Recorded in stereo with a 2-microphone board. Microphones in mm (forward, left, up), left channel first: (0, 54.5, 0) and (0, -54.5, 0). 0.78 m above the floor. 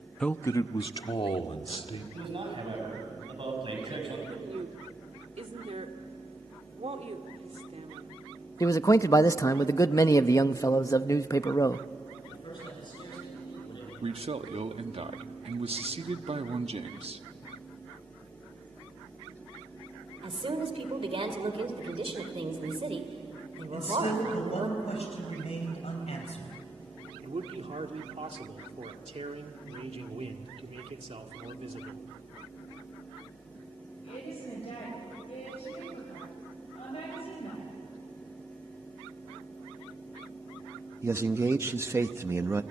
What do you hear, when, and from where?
0.2 s a man speaking: 5° left (ahead or behind), 0.6 m; by 2.0 s 60° left (ahead or behind), 2 m
2.1 s a man speaking: 55° right (ahead or behind), 6.5 m
4.3 s a woman speaking: 75° right (ahead or behind), 1.9 m
8.6 s a man speaking: 30° left (ahead or behind), 0.6 m
12.3 s a man speaking: 45° left (ahead or behind), 9 m
14.0 s a man speaking: 65° right (ahead or behind), 1.1 m
20.2 s a woman speaking: 55° right (ahead or behind), 2.5 m
23.7 s a man speaking: 75° left (ahead or behind), 4.5 m
27.2 s a man speaking: 70° right (ahead or behind), 1.7 m
34.0 s a woman speaking: 65° left (ahead or behind), 4.5 m
41.0 s a man speaking: 25° right (ahead or behind), 0.7 m